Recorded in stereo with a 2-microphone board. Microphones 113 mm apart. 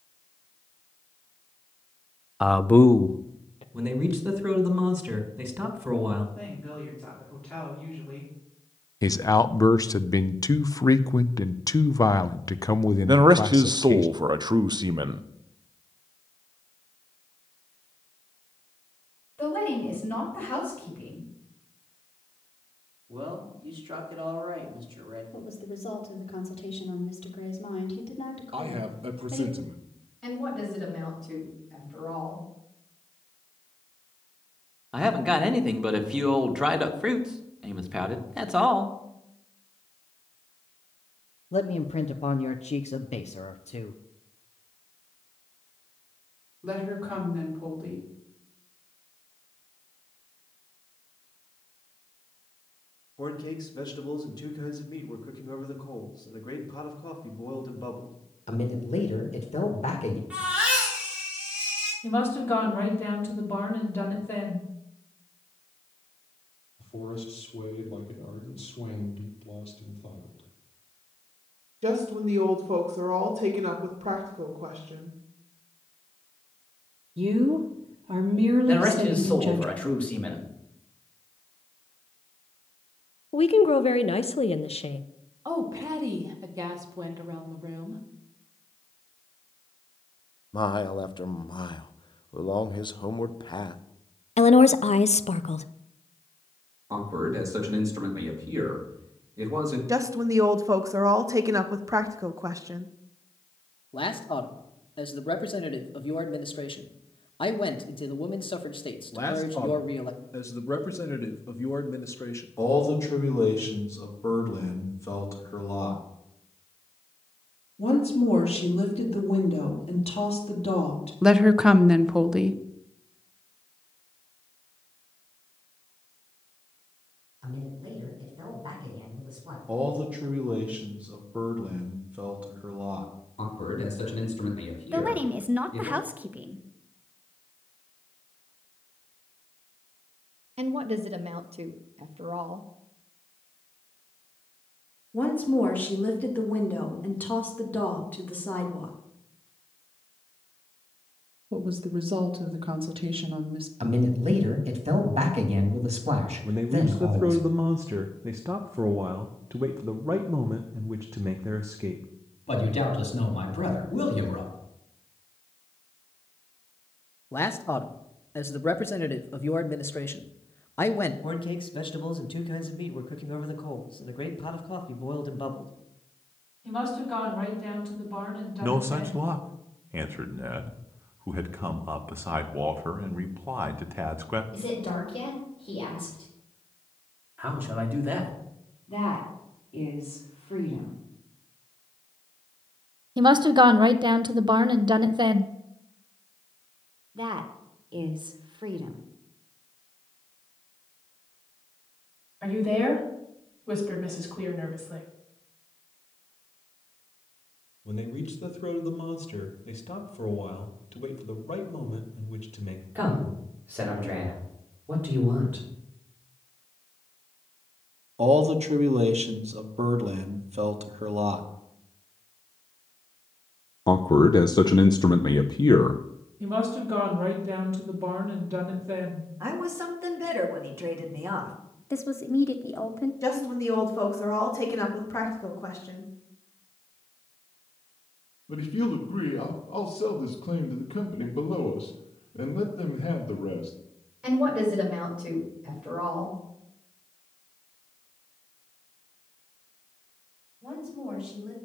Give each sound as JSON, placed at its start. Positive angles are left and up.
{"t": 2.4, "sound": "a man speaking", "side_deg": -5, "distance_m": 0.5}
{"t": 3.7, "sound": "a man speaking", "side_deg": -20, "distance_m": 1.8}
{"t": 6.3, "sound": "a woman speaking", "side_deg": 10, "distance_m": 4.5}
{"t": 9.0, "sound": "a man speaking", "side_deg": 30, "distance_m": 0.5}
{"t": 13.1, "sound": "a man speaking", "side_deg": -40, "distance_m": 0.5}
{"t": 19.4, "sound": "a woman speaking", "side_deg": 15, "distance_m": 6.5}
{"t": 23.1, "sound": "a man speaking", "side_deg": -45, "distance_m": 2.5}
{"t": 25.3, "sound": "a woman speaking", "side_deg": 65, "distance_m": 3.0}
{"t": 28.5, "sound": "a man speaking", "side_deg": -55, "distance_m": 1.3}
{"t": 30.2, "sound": "a woman speaking", "side_deg": 0, "distance_m": 7.5}
{"t": 34.9, "sound": "a man speaking", "side_deg": -5, "distance_m": 1.3}
{"t": 41.5, "sound": "a man speaking", "side_deg": 75, "distance_m": 0.6}
{"t": 46.6, "sound": "a woman speaking", "side_deg": -10, "distance_m": 5.5}
{"t": 53.2, "sound": "a man speaking", "side_deg": 35, "distance_m": 2.0}
{"t": 58.5, "sound": "a man speaking", "side_deg": 85, "distance_m": 1.8}
{"t": 60.3, "sound": "a baby crying", "side_deg": -10, "distance_m": 4.0}
{"t": 62.0, "sound": "a woman speaking", "side_deg": 20, "distance_m": 3.5}
{"t": 66.8, "sound": "a man speaking", "side_deg": 60, "distance_m": 3.5}
{"t": 71.8, "sound": "a woman speaking", "side_deg": -85, "distance_m": 1.5}
{"t": 77.2, "sound": "a woman speaking", "side_deg": -60, "distance_m": 1.1}
{"t": 78.7, "sound": "a man speaking", "side_deg": 10, "distance_m": 2.0}
{"t": 83.3, "sound": "a woman speaking", "side_deg": 65, "distance_m": 0.7}
{"t": 85.5, "sound": "a woman speaking", "side_deg": -30, "distance_m": 1.9}
{"t": 90.5, "sound": "a man speaking", "side_deg": 45, "distance_m": 0.6}
{"t": 94.4, "sound": "a woman speaking", "side_deg": 75, "distance_m": 0.5}
{"t": 96.9, "sound": "a man speaking", "side_deg": -30, "distance_m": 2.5}
{"t": 99.9, "sound": "a woman speaking", "side_deg": -30, "distance_m": 0.9}
{"t": 103.9, "sound": "a man speaking", "side_deg": 50, "distance_m": 1.1}
{"t": 109.1, "sound": "a man speaking", "side_deg": 25, "distance_m": 0.9}
{"t": 112.6, "sound": "a man speaking", "side_deg": 25, "distance_m": 2.5}
{"t": 117.8, "sound": "a woman speaking", "side_deg": 65, "distance_m": 3.0}
{"t": 121.2, "sound": "a woman speaking", "side_deg": -5, "distance_m": 0.7}
{"t": 127.4, "sound": "a man speaking", "side_deg": -40, "distance_m": 6.0}
{"t": 129.7, "sound": "a man speaking", "side_deg": -15, "distance_m": 1.3}
{"t": 133.4, "sound": "a man speaking", "side_deg": 75, "distance_m": 3.5}
{"t": 134.9, "sound": "a woman speaking", "side_deg": -15, "distance_m": 0.9}
{"t": 140.6, "sound": "a woman speaking", "side_deg": -65, "distance_m": 0.9}
{"t": 145.1, "sound": "a woman speaking", "side_deg": 15, "distance_m": 2.5}
{"t": 151.5, "sound": "a woman speaking", "side_deg": -55, "distance_m": 1.4}
{"t": 153.8, "sound": "a man speaking", "side_deg": -70, "distance_m": 2.0}
{"t": 156.4, "sound": "a man speaking", "side_deg": -25, "distance_m": 0.8}
{"t": 162.5, "sound": "a man speaking", "side_deg": 75, "distance_m": 3.5}
{"t": 167.3, "sound": "a man speaking", "side_deg": 20, "distance_m": 0.7}
{"t": 171.2, "sound": "a man speaking", "side_deg": 50, "distance_m": 1.4}
{"t": 176.6, "sound": "a woman speaking", "side_deg": 5, "distance_m": 7.5}
{"t": 178.6, "sound": "a man speaking", "side_deg": -20, "distance_m": 1.1}
{"t": 184.5, "sound": "a woman speaking", "side_deg": 50, "distance_m": 4.0}
{"t": 187.4, "sound": "a man speaking", "side_deg": -15, "distance_m": 2.5}
{"t": 188.9, "sound": "a woman speaking", "side_deg": 60, "distance_m": 3.5}
{"t": 193.2, "sound": "a woman speaking", "side_deg": -40, "distance_m": 0.7}
{"t": 197.2, "sound": "a woman speaking", "side_deg": -45, "distance_m": 1.3}
{"t": 202.4, "sound": "a woman speaking", "side_deg": 5, "distance_m": 7.0}
{"t": 207.8, "sound": "a man speaking", "side_deg": 85, "distance_m": 1.9}
{"t": 212.9, "sound": "a man speaking", "side_deg": -20, "distance_m": 4.5}
{"t": 218.2, "sound": "a man speaking", "side_deg": -75, "distance_m": 1.1}
{"t": 223.9, "sound": "a man speaking", "side_deg": 40, "distance_m": 0.5}
{"t": 226.4, "sound": "a woman speaking", "side_deg": -30, "distance_m": 2.0}
{"t": 229.4, "sound": "a woman speaking", "side_deg": -25, "distance_m": 2.5}
{"t": 231.9, "sound": "a woman speaking", "side_deg": 25, "distance_m": 1.1}
{"t": 233.2, "sound": "a woman speaking", "side_deg": 25, "distance_m": 2.0}
{"t": 238.5, "sound": "a man speaking", "side_deg": 70, "distance_m": 1.7}
{"t": 244.2, "sound": "a woman speaking", "side_deg": -10, "distance_m": 7.5}
{"t": 250.6, "sound": "a woman speaking", "side_deg": -5, "distance_m": 7.5}